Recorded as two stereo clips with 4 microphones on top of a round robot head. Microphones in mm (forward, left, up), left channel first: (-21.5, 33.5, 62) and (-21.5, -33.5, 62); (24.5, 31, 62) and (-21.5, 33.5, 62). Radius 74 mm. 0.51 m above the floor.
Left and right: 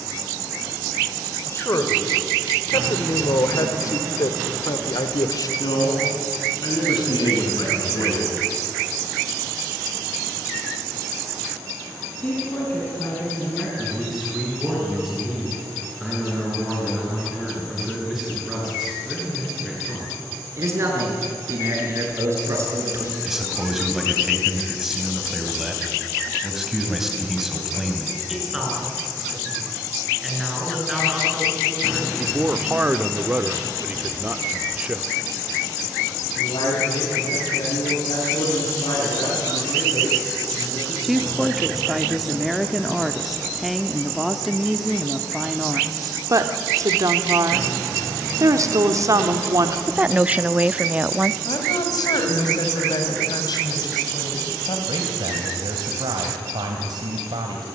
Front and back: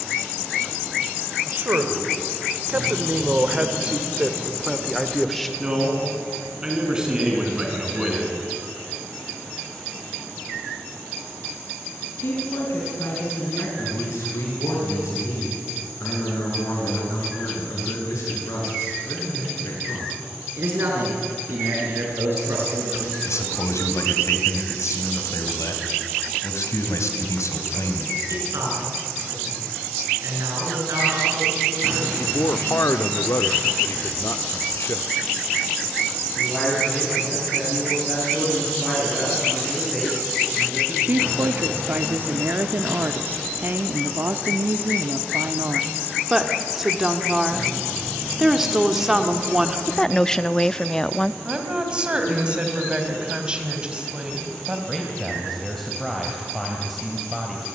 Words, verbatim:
Sure. Captain Nemo had to see fit to plant the idea of skill. I never seen anyone ever quit. Teamwork is how they connect and lead to reward meals in need. I learned our war metaphor here from good whiskey rusts. Very interesting, huh? It is nothing. Imagine your toast crusted. I suppose you'd like a cake and a casino to play roulette. You'll excuse my speaking so plainly. Be calm. And now the sound output He returns. bore hard on the rudder, but he could not turn the ship. Wise man said he will fast forward the spider web onto the tape and make it. Two portraits by this American artist hang in the Boston Museum of Fine Arts. But, said Dankar, there is still a sum of one. Get that notion away from you at once. I'm not certain, said Rebecca conscientiously. But Wait said it was their surprise to find deceased body.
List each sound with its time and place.
1.5 s a man speaking: 135° left, 3 m; by 5.5 s 80° left, 2 m
5.6 s a man speaking: 105° left, 6.5 m
12.2 s a woman speaking: 25° left, 5.5 m
13.8 s a man speaking: 5° right, 9.5 m
20.6 s a man speaking: 140° right, 7 m
23.2 s a man speaking: 5° right, 4 m
28.3 s a man speaking: 175° right, 9 m
32.2 s a man speaking: 20° right, 1.2 m
36.4 s a man speaking: 90° left, 10 m
41.0 s a woman speaking: straight behind, 1.4 m
46.3 s a woman speaking: 105° right, 2.0 m
49.9 s a woman speaking: 60° right, 0.7 m
51.5 s a woman speaking: 110° left, 4 m
54.9 s a man speaking: 90° right, 2.5 m